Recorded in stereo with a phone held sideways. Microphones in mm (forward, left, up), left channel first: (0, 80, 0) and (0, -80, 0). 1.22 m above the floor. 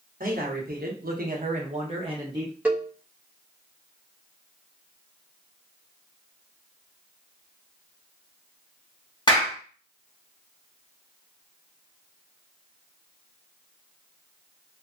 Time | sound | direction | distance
0.2 | a man speaking | 70° right (ahead or behind) | 0.9 m
2.6 | a cowbell | 10° right (ahead or behind) | 0.8 m
9.3 | a clap | 30° left (ahead or behind) | 1.0 m